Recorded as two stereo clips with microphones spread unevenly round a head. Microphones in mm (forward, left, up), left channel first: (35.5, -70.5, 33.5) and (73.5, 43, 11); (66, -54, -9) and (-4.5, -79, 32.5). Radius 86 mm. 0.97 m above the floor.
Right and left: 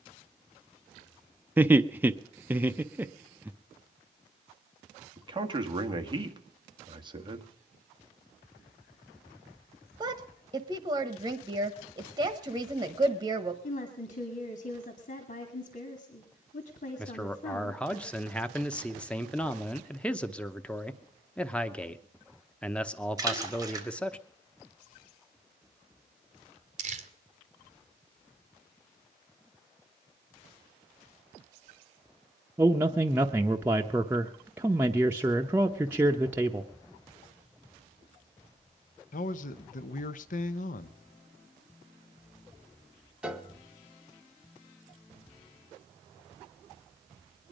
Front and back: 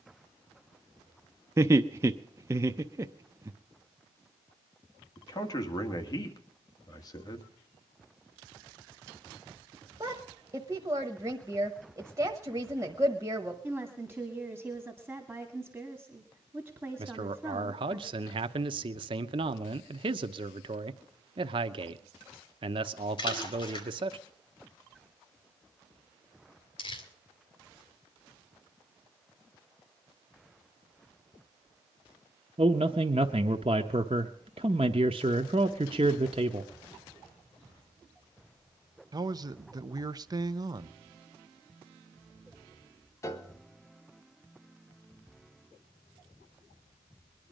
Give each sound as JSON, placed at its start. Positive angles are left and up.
{"t": 1.6, "sound": "laughter", "azimuth_deg": 115, "distance_m": 0.6}
{"t": 5.2, "sound": "a man speaking", "azimuth_deg": 25, "distance_m": 2.0}
{"t": 10.0, "sound": "a woman speaking", "azimuth_deg": 115, "distance_m": 1.0}
{"t": 13.6, "sound": "a woman speaking", "azimuth_deg": -90, "distance_m": 2.5}
{"t": 17.0, "sound": "a man speaking", "azimuth_deg": 160, "distance_m": 0.8}
{"t": 23.2, "sound": "a splash", "azimuth_deg": 10, "distance_m": 4.0}
{"t": 26.8, "sound": "crumpling", "azimuth_deg": 45, "distance_m": 1.9}
{"t": 32.6, "sound": "a man speaking", "azimuth_deg": 145, "distance_m": 0.6}
{"t": 39.1, "sound": "a man speaking", "azimuth_deg": -110, "distance_m": 0.7}
{"t": 43.2, "sound": "a piano", "azimuth_deg": -5, "distance_m": 1.7}